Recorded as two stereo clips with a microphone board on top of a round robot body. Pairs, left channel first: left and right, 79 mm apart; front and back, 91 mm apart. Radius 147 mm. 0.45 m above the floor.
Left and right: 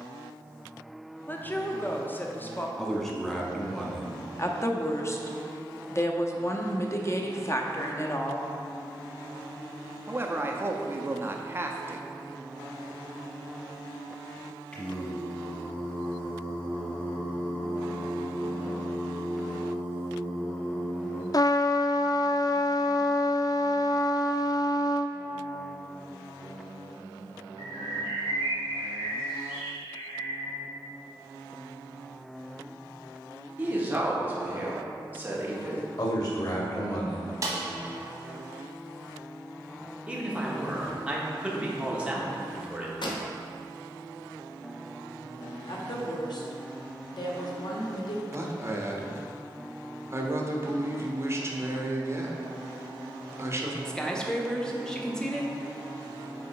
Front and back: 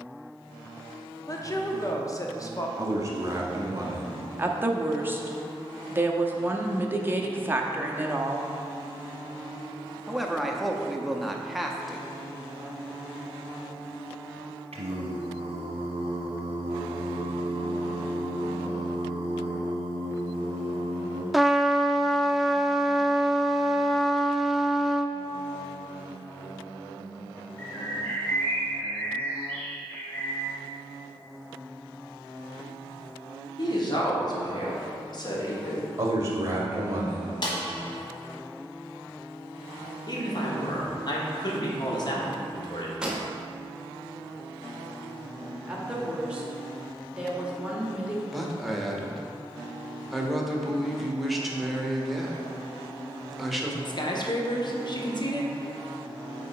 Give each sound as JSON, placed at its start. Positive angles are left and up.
{"t": 1.3, "sound": "a woman speaking", "azimuth_deg": 35, "distance_m": 0.9}
{"t": 2.8, "sound": "a man speaking", "azimuth_deg": 170, "distance_m": 1.6}
{"t": 4.4, "sound": "a woman speaking", "azimuth_deg": 120, "distance_m": 0.9}
{"t": 10.1, "sound": "a man speaking", "azimuth_deg": -90, "distance_m": 0.7}
{"t": 14.7, "sound": "singing", "azimuth_deg": 160, "distance_m": 1.0}
{"t": 21.3, "sound": "a trumpet", "azimuth_deg": 90, "distance_m": 0.5}
{"t": 27.6, "sound": "a bird", "azimuth_deg": 70, "distance_m": 2.0}
{"t": 33.6, "sound": "a woman speaking", "azimuth_deg": -25, "distance_m": 1.8}
{"t": 36.0, "sound": "a man speaking", "azimuth_deg": 125, "distance_m": 1.8}
{"t": 37.4, "sound": "a snare drum", "azimuth_deg": -40, "distance_m": 1.2}
{"t": 40.1, "sound": "a man speaking", "azimuth_deg": -20, "distance_m": 1.7}
{"t": 43.0, "sound": "a pop", "azimuth_deg": 100, "distance_m": 1.2}
{"t": 45.7, "sound": "a woman speaking", "azimuth_deg": 100, "distance_m": 1.5}
{"t": 48.3, "sound": "a man speaking", "azimuth_deg": -90, "distance_m": 1.3}
{"t": 53.9, "sound": "a man speaking", "azimuth_deg": 10, "distance_m": 1.2}